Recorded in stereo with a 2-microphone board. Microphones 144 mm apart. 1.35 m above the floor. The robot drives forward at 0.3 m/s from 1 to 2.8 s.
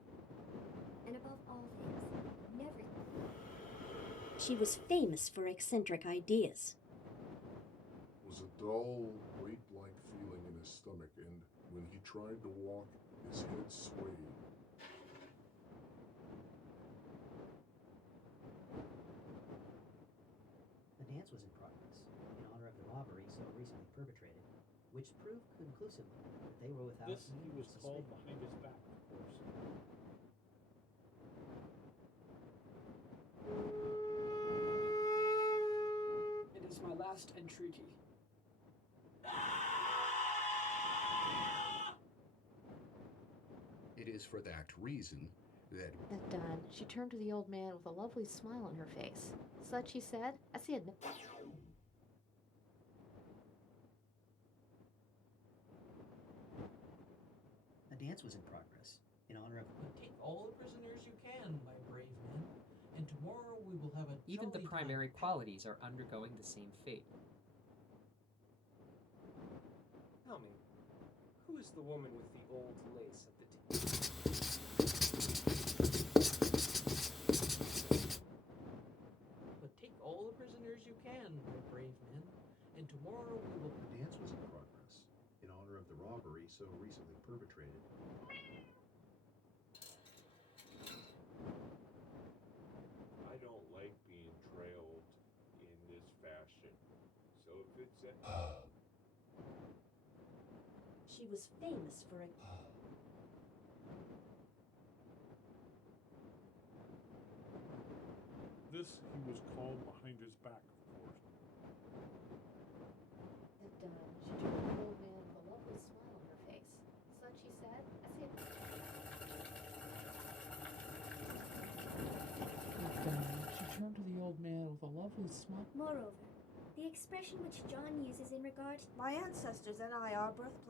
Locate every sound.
1.1 s a woman speaking: 85° left, 1.4 m; by 2.9 s 70° left (ahead or behind), 1.5 m
3.0 s breathing: 65° left (ahead or behind), 2.5 m
4.4 s a woman speaking: 60° left (ahead or behind), 0.6 m
8.2 s a man speaking: 30° left (ahead or behind), 1.3 m
14.8 s a zipper: 40° left (ahead or behind), 3 m
21.0 s a man speaking: 25° left (ahead or behind), 3 m
27.0 s a man speaking: 55° left (ahead or behind), 3 m
33.5 s a flute: 25° left (ahead or behind), 0.5 m
36.5 s a man speaking: 30° left (ahead or behind), 1.6 m
39.2 s a scream: 55° left (ahead or behind), 3.5 m
44.0 s a man speaking: 85° left, 0.6 m
46.1 s a woman speaking: 5° left (ahead or behind), 0.7 m
51.0 s a whoosh: 50° left (ahead or behind), 0.9 m
57.9 s a man speaking: 70° left (ahead or behind), 1.2 m
59.8 s a woman speaking: 35° left (ahead or behind), 3.5 m
64.3 s a man speaking: 40° right (ahead or behind), 0.8 m
70.2 s a man speaking: 25° left (ahead or behind), 1.4 m
73.7 s writing: centre (ahead or behind), 0.5 m
79.6 s a woman speaking: 10° right (ahead or behind), 1.3 m
83.8 s a man speaking: 15° right (ahead or behind), 1.2 m
88.2 s a cat meowing: 55° left (ahead or behind), 3.5 m
89.7 s a dropped coin: 35° left (ahead or behind), 1.7 m
93.2 s a man speaking: 55° left (ahead or behind), 3.5 m
98.2 s breathing: 15° right (ahead or behind), 1.4 m
101.1 s a woman speaking: 55° left (ahead or behind), 2.0 m
102.4 s breathing: 40° left (ahead or behind), 2.5 m
108.7 s a man speaking: 15° left (ahead or behind), 0.7 m
113.6 s a woman speaking: 45° left (ahead or behind), 3 m
118.4 s boiling: 10° left (ahead or behind), 2.0 m
122.8 s a woman speaking: 55° right (ahead or behind), 0.6 m
125.7 s a woman speaking: 15° left (ahead or behind), 1.5 m
129.0 s a woman speaking: 20° left (ahead or behind), 0.8 m